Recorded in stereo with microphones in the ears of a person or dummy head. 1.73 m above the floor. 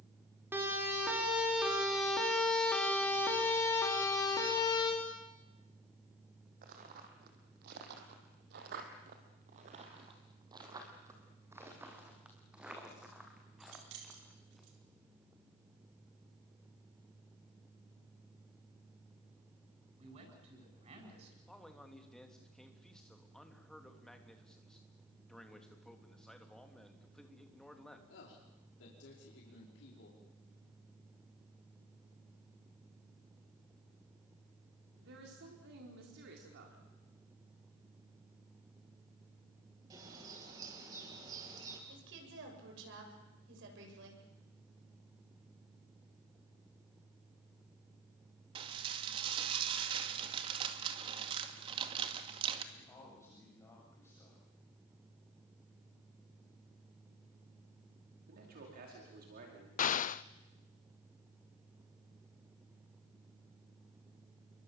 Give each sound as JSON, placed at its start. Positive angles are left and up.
{"t": 0.5, "sound": "a siren", "side_deg": -10, "distance_m": 5.5}
{"t": 6.6, "sound": "footsteps", "side_deg": -55, "distance_m": 4.0}
{"t": 13.6, "sound": "keys jangling", "side_deg": -80, "distance_m": 3.5}
{"t": 20.0, "sound": "a man speaking", "side_deg": -40, "distance_m": 9.5}
{"t": 21.5, "sound": "a man speaking", "side_deg": 5, "distance_m": 3.0}
{"t": 28.1, "sound": "a man speaking", "side_deg": 75, "distance_m": 5.0}
{"t": 35.0, "sound": "a woman speaking", "side_deg": -75, "distance_m": 4.5}
{"t": 39.9, "sound": "a bird", "side_deg": -25, "distance_m": 6.5}
{"t": 41.9, "sound": "a woman speaking", "side_deg": -75, "distance_m": 8.0}
{"t": 48.5, "sound": "dishes clattering", "side_deg": -30, "distance_m": 1.9}
{"t": 52.7, "sound": "a man speaking", "side_deg": 20, "distance_m": 8.0}
{"t": 58.3, "sound": "a man speaking", "side_deg": -55, "distance_m": 5.0}
{"t": 59.8, "sound": "an explosion", "side_deg": 50, "distance_m": 0.6}